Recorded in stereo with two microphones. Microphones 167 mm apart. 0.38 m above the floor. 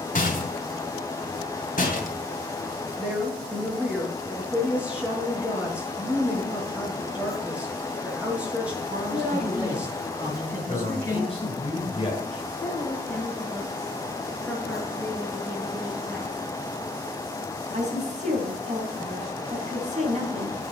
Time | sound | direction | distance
0.1 | a rattle | 55° left (ahead or behind) | 2.5 m
3.0 | a woman speaking | 5° right (ahead or behind) | 6 m
9.1 | a man speaking | 15° left (ahead or behind) | 6.5 m
10.7 | a man speaking | 35° left (ahead or behind) | 2 m
12.6 | a woman speaking | 10° left (ahead or behind) | 6 m
17.7 | a woman speaking | 45° right (ahead or behind) | 3.5 m